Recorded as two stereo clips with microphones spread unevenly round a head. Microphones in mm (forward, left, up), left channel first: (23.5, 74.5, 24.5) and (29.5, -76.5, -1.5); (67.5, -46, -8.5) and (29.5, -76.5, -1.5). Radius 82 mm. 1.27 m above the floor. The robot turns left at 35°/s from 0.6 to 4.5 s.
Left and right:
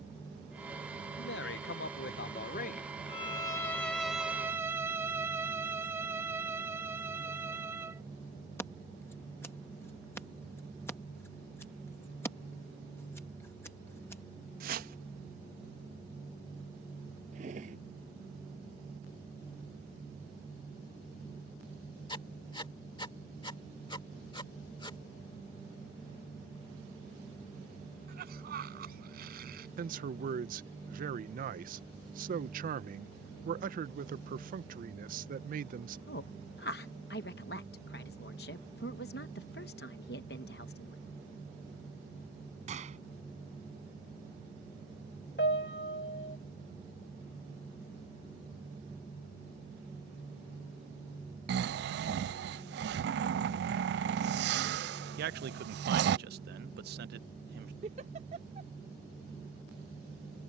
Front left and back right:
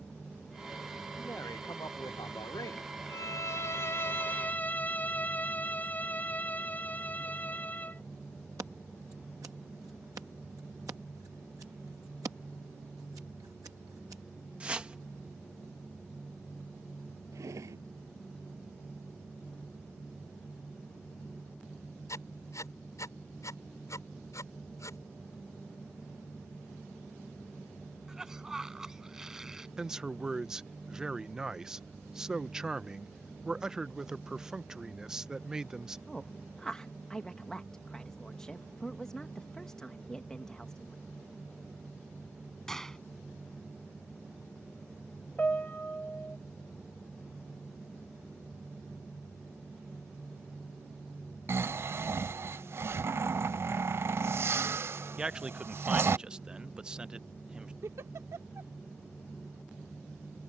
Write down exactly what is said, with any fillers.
Mary, come up with a ring. Since her words, very nice, so charming, were uttered with a perfunctoriness that made them... Oh, ah, I recollect, cried his lordship, for it was not the first time he had been to Helstonleigh. He actually couldn't find it just then, but sent it him...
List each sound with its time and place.
1.2 s a man speaking: 115° left; by 2.9 s 50° left
3.1 s a violin: 35° left; by 8.0 s 15° right
8.6 s scissors: 170° left
14.6 s a whoosh: 75° right
17.3 s a drawer: 140° right
22.1 s writing: 35° left
28.1 s a cough: 65° right
29.8 s a man speaking: 60° right
36.1 s a woman speaking: 125° left
42.7 s a gunshot: 45° right
45.4 s a piano: 115° left
51.5 s snoring: 100° right
55.2 s a man speaking: 70° right
57.8 s a giggle: 140° right